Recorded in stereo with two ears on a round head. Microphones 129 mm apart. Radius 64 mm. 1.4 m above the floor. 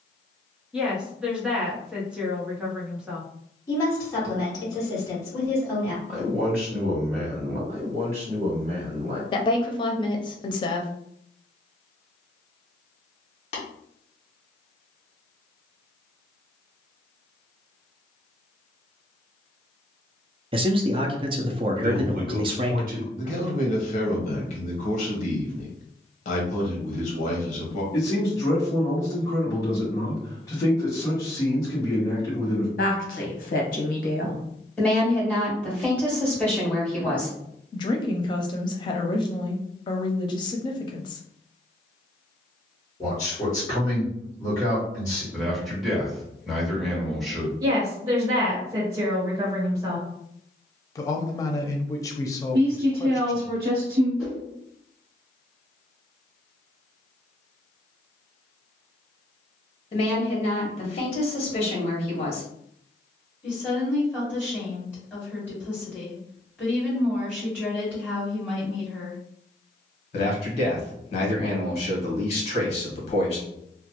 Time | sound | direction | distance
0.7 | a woman speaking | 5° right (ahead or behind) | 1.0 m
3.7 | a woman speaking | 25° left (ahead or behind) | 1.6 m
6.1 | a man speaking | 5° left (ahead or behind) | 1.8 m
7.7 | a man speaking | 45° right (ahead or behind) | 1.0 m
9.3 | a woman speaking | 35° left (ahead or behind) | 0.6 m
13.5 | tapping | 50° left (ahead or behind) | 1.6 m
20.5 | a man speaking | 35° right (ahead or behind) | 0.5 m
21.8 | a man speaking | 65° right (ahead or behind) | 1.1 m
23.2 | a man speaking | 55° left (ahead or behind) | 1.2 m
27.9 | a man speaking | 20° left (ahead or behind) | 1.3 m
32.8 | a woman speaking | 65° left (ahead or behind) | 1.0 m
34.8 | a woman speaking | 10° left (ahead or behind) | 1.9 m
37.7 | a woman speaking | 30° left (ahead or behind) | 0.6 m
43.0 | a man speaking | 20° left (ahead or behind) | 1.7 m
45.3 | a man speaking | centre (ahead or behind) | 1.7 m
47.6 | a woman speaking | 20° right (ahead or behind) | 1.3 m
51.0 | a man speaking | 25° left (ahead or behind) | 0.6 m
52.5 | a woman speaking | 80° right | 1.1 m
54.2 | a whoosh | 5° left (ahead or behind) | 1.7 m
59.9 | a woman speaking | 45° left (ahead or behind) | 1.5 m
63.4 | a woman speaking | 10° left (ahead or behind) | 2.0 m
70.1 | a man speaking | 50° left (ahead or behind) | 1.6 m